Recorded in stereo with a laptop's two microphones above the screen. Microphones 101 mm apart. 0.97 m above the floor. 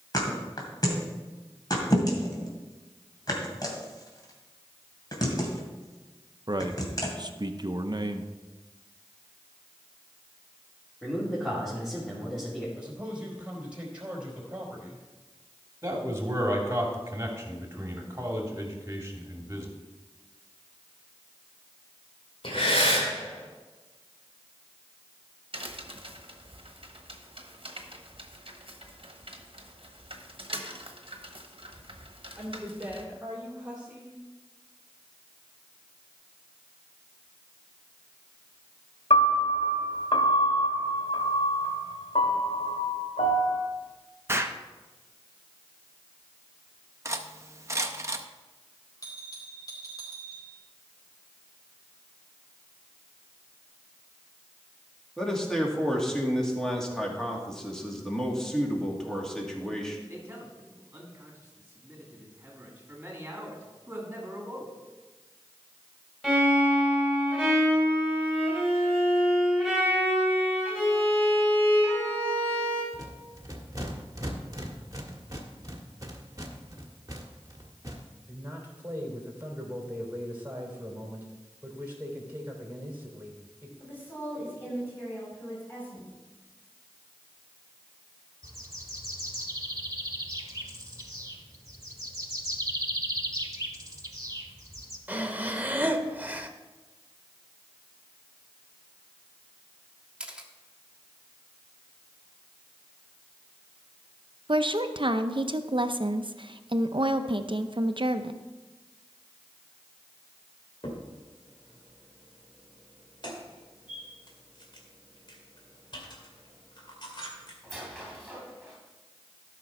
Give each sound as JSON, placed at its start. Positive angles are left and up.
{"t": 0.1, "sound": "a thud", "side_deg": 40, "distance_m": 2.5}
{"t": 6.5, "sound": "a man speaking", "side_deg": -45, "distance_m": 0.6}
{"t": 11.0, "sound": "a man speaking", "side_deg": 5, "distance_m": 3.0}
{"t": 12.8, "sound": "a man speaking", "side_deg": -10, "distance_m": 4.0}
{"t": 15.8, "sound": "a man speaking", "side_deg": -25, "distance_m": 2.5}
{"t": 22.4, "sound": "breathing", "side_deg": 70, "distance_m": 2.0}
{"t": 25.5, "sound": "a crack", "side_deg": -60, "distance_m": 1.1}
{"t": 32.4, "sound": "a woman speaking", "side_deg": -10, "distance_m": 3.0}
{"t": 39.1, "sound": "a piano", "side_deg": 65, "distance_m": 1.4}
{"t": 44.3, "sound": "an explosion", "side_deg": -25, "distance_m": 0.8}
{"t": 47.0, "sound": "cutlery clinking", "side_deg": -30, "distance_m": 0.5}
{"t": 49.0, "sound": "a bell", "side_deg": 35, "distance_m": 4.0}
{"t": 55.2, "sound": "a man speaking", "side_deg": 5, "distance_m": 2.0}
{"t": 60.1, "sound": "a man speaking", "side_deg": -15, "distance_m": 1.8}
{"t": 66.2, "sound": "a violin", "side_deg": 5, "distance_m": 3.0}
{"t": 72.9, "sound": "a rattle", "side_deg": -35, "distance_m": 1.6}
{"t": 78.3, "sound": "a man speaking", "side_deg": -20, "distance_m": 3.0}
{"t": 83.8, "sound": "a woman speaking", "side_deg": 20, "distance_m": 4.5}
{"t": 88.4, "sound": "a bird", "side_deg": -35, "distance_m": 1.1}
{"t": 95.1, "sound": "breathing", "side_deg": -15, "distance_m": 0.7}
{"t": 100.2, "sound": "a camera shutter", "side_deg": -10, "distance_m": 1.5}
{"t": 104.5, "sound": "a woman speaking", "side_deg": -55, "distance_m": 0.5}
{"t": 110.8, "sound": "a crack", "side_deg": 50, "distance_m": 2.5}
{"t": 117.6, "sound": "a squeak", "side_deg": 0, "distance_m": 3.0}